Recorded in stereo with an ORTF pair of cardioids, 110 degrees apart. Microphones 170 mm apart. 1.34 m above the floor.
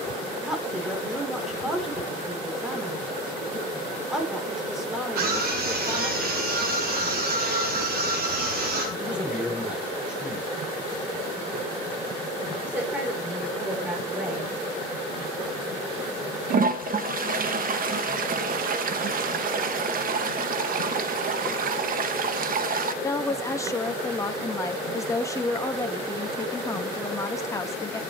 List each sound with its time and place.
0.4 s a woman speaking: 5° right, 4 m
5.2 s a scream: 65° right, 4 m
8.9 s a man speaking: 5° right, 7 m
12.7 s a woman speaking: 5° right, 4 m
16.5 s a toilet flushing: 60° right, 1.1 m
23.0 s a woman speaking: 20° left, 1.7 m